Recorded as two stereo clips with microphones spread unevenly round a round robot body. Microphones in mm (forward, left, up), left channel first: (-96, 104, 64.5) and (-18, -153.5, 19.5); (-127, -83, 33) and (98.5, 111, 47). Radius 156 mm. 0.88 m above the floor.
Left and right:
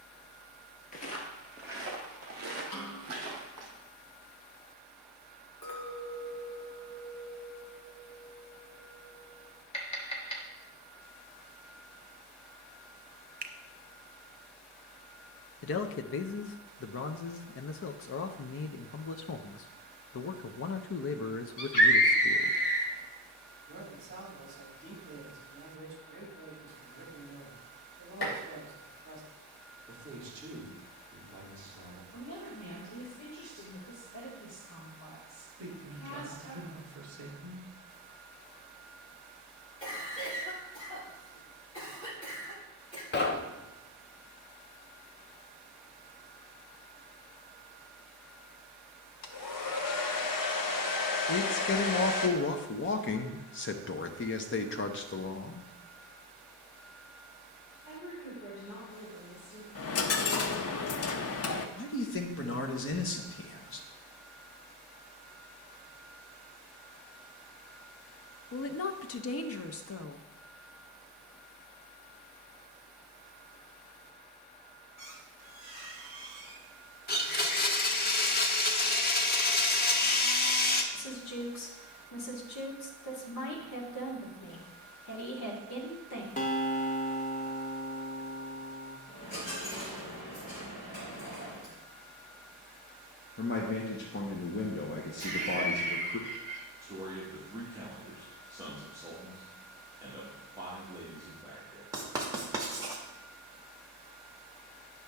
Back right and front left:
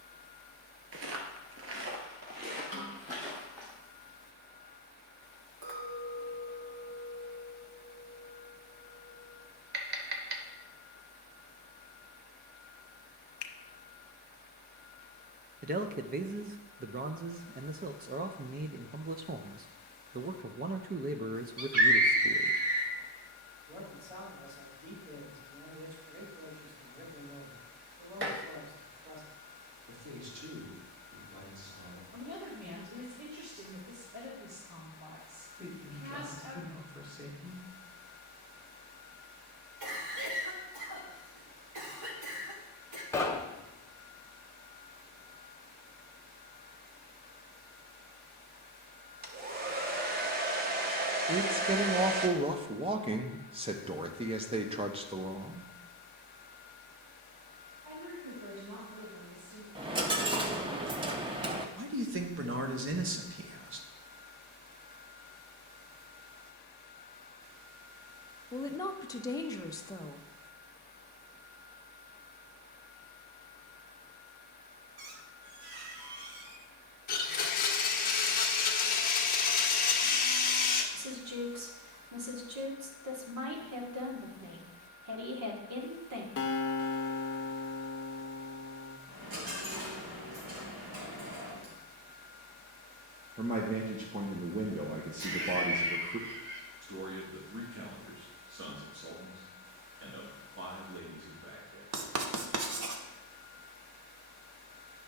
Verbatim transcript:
The delicate vases, the bronzes, and the silks are often made in humblest homes, the work of one or two laborers with rudest tools. North and south of us are deep ravens, beyond which great glaciers from rippling over. The lower slopes across. For phase two, we find some. On the other hand, it is interesting that this Oedipus complex has forsaken. It's getting awful rough walking, said Dorothy as they trudged along. Why do you think Bernard is innocent, he asked. Will it not be too dangerous, though? Jukes, Missus Jukes, this might have done with me, had he had anything. From my vantage point in the window, I could see the bodies of the crew. Story of the three calendars, sons of sultans, and of five ladies in Baghdad.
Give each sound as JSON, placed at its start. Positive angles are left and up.
{"t": 0.9, "sound": "footsteps", "azimuth_deg": 65, "distance_m": 1.2}
{"t": 2.7, "sound": "a snare drum", "azimuth_deg": 90, "distance_m": 3.0}
{"t": 5.6, "sound": "a clink", "azimuth_deg": 60, "distance_m": 1.3}
{"t": 9.7, "sound": "tapping", "azimuth_deg": 60, "distance_m": 0.6}
{"t": 13.4, "sound": "a finger snap", "azimuth_deg": -125, "distance_m": 0.8}
{"t": 15.6, "sound": "a man speaking", "azimuth_deg": 90, "distance_m": 0.5}
{"t": 21.6, "sound": "a scream", "azimuth_deg": 80, "distance_m": 1.7}
{"t": 23.7, "sound": "a man speaking", "azimuth_deg": -20, "distance_m": 3.0}
{"t": 28.2, "sound": "dishes clattering", "azimuth_deg": 90, "distance_m": 1.4}
{"t": 29.9, "sound": "a man speaking", "azimuth_deg": 5, "distance_m": 2.5}
{"t": 32.1, "sound": "a woman speaking", "azimuth_deg": 75, "distance_m": 1.8}
{"t": 35.6, "sound": "a man speaking", "azimuth_deg": -30, "distance_m": 3.0}
{"t": 39.8, "sound": "a cough", "azimuth_deg": 30, "distance_m": 3.5}
{"t": 43.1, "sound": "knocking", "azimuth_deg": 150, "distance_m": 0.8}
{"t": 49.2, "sound": "a hair dryer", "azimuth_deg": 100, "distance_m": 0.8}
{"t": 51.3, "sound": "a man speaking", "azimuth_deg": 100, "distance_m": 0.7}
{"t": 57.9, "sound": "a woman speaking", "azimuth_deg": 45, "distance_m": 3.0}
{"t": 59.8, "sound": "a dropped coin", "azimuth_deg": 110, "distance_m": 0.5}
{"t": 61.8, "sound": "a man speaking", "azimuth_deg": 70, "distance_m": 1.0}
{"t": 68.5, "sound": "a woman speaking", "azimuth_deg": 145, "distance_m": 0.7}
{"t": 75.0, "sound": "a squeak", "azimuth_deg": 35, "distance_m": 1.0}
{"t": 77.1, "sound": "a blender", "azimuth_deg": 165, "distance_m": 1.1}
{"t": 80.9, "sound": "a woman speaking", "azimuth_deg": 70, "distance_m": 1.7}
{"t": 86.4, "sound": "a guitar", "azimuth_deg": 170, "distance_m": 0.8}
{"t": 89.1, "sound": "a dropped coin", "azimuth_deg": 45, "distance_m": 3.0}
{"t": 93.4, "sound": "a man speaking", "azimuth_deg": 85, "distance_m": 1.0}
{"t": 95.2, "sound": "laughter", "azimuth_deg": -10, "distance_m": 1.3}
{"t": 96.8, "sound": "a man speaking", "azimuth_deg": 0, "distance_m": 1.5}
{"t": 101.9, "sound": "writing", "azimuth_deg": 10, "distance_m": 0.7}